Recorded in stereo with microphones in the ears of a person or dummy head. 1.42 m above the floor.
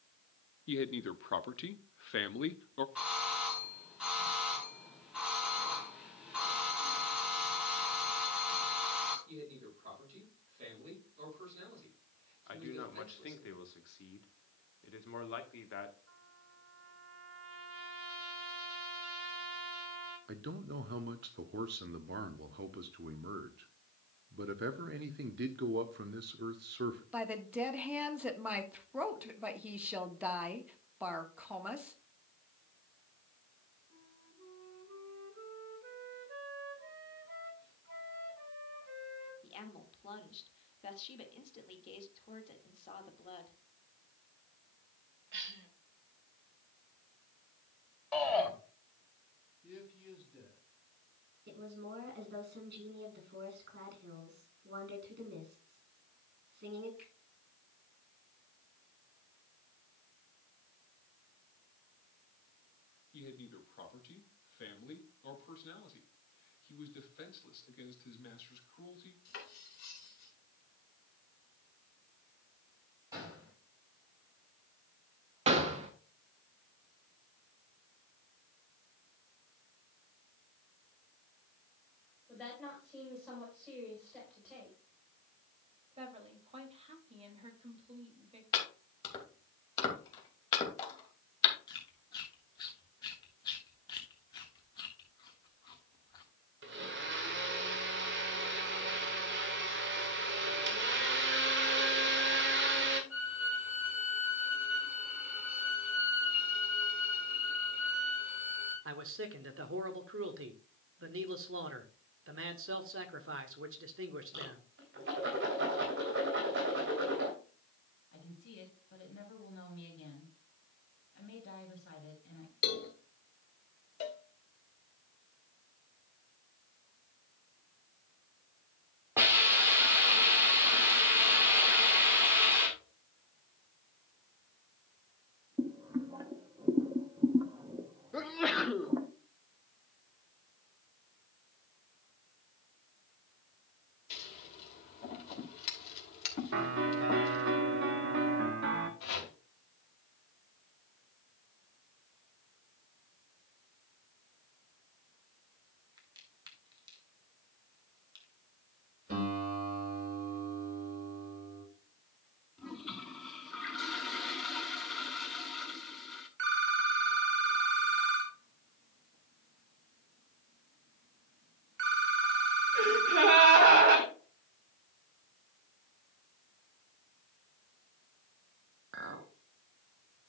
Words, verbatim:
He had neither property, family, nor... He had neither property, family, nor personality. I do not much think they will succeed. It is more likely that... I don't know how much the horse in the barn will help us to emerge. But if ever anything did go up from this earth's surface... By the dead hands at my throat, but he shall die, Bar Comus. The animal plunged. Bathsheba instantly gazed towards it and saw the blood. If he is dead. It was more as though some genie of the forest-clad hills wandered through the mists, singing a... He had neither property, family, nor personality. He was defenseless against his master's cruelty. Would that not seem a somewhat serious step to take? Beverly, quite happy in her complete victory. I was sickened at the horrible cruelty, the needless slaughter, the mad self-sacrifice which distinguished them. I can see it, but it never will know me again. I may die beside it, and I...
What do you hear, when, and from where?
0.7 s a man speaking: 70° left (ahead or behind), 0.6 m
3.0 s a doorbell: 10° right (ahead or behind), 1.9 m
9.3 s a man speaking: 35° right (ahead or behind), 5.5 m
12.5 s a man speaking: 80° left, 1.3 m
16.1 s a trumpet: 80° right, 2.0 m
20.3 s a man speaking: 60° right (ahead or behind), 0.9 m
27.1 s a woman speaking: centre (ahead or behind), 1.4 m
33.9 s a flute: 65° right (ahead or behind), 2 m
39.4 s a woman speaking: 45° left (ahead or behind), 1.8 m
45.3 s a cough: 65° right (ahead or behind), 1.9 m
48.1 s a shout: centre (ahead or behind), 2.5 m
49.6 s a man speaking: 15° left (ahead or behind), 3 m
51.5 s a woman speaking: 55° right (ahead or behind), 4 m
57.0 s a finger snap: centre (ahead or behind), 5 m
63.1 s a man speaking: 70° left (ahead or behind), 2.5 m
69.2 s cutlery clinking: 65° left (ahead or behind), 2.5 m
73.1 s a gunshot: 15° right (ahead or behind), 5.5 m
75.5 s a gunshot: 40° right (ahead or behind), 0.9 m
82.3 s a woman speaking: 10° left (ahead or behind), 5.5 m
86.0 s a woman speaking: 30° right (ahead or behind), 2.5 m
88.5 s chopping: 35° left (ahead or behind), 2.5 m
91.7 s chewing: 25° left (ahead or behind), 1.7 m
96.6 s a blender: 65° right (ahead or behind), 1.6 m
103.1 s a violin: centre (ahead or behind), 3.5 m
108.8 s a man speaking: 70° right (ahead or behind), 1.0 m
114.3 s a whoosh: 65° right (ahead or behind), 3 m
118.1 s a woman speaking: 90° left, 3 m
122.6 s a cowbell: 75° left (ahead or behind), 1.2 m
124.0 s a cowbell: 35° left (ahead or behind), 0.6 m
129.2 s a hiss: 10° right (ahead or behind), 2.5 m
135.6 s boiling: 15° right (ahead or behind), 0.7 m
138.1 s a sneeze: 5° right (ahead or behind), 0.7 m
144.1 s scissors: 60° left (ahead or behind), 2.5 m
146.5 s a piano: 75° right (ahead or behind), 1.1 m
149.0 s chopping: 75° left (ahead or behind), 3 m
156.0 s a crack: 30° right (ahead or behind), 1.4 m
159.1 s a guitar: 40° right (ahead or behind), 6 m
162.6 s a toilet flushing: 5° right (ahead or behind), 0.9 m
166.4 s a phone ringing: 75° right (ahead or behind), 1.2 m
172.8 s a gasp: 50° right (ahead or behind), 1.5 m
178.9 s a clink: 70° right (ahead or behind), 0.9 m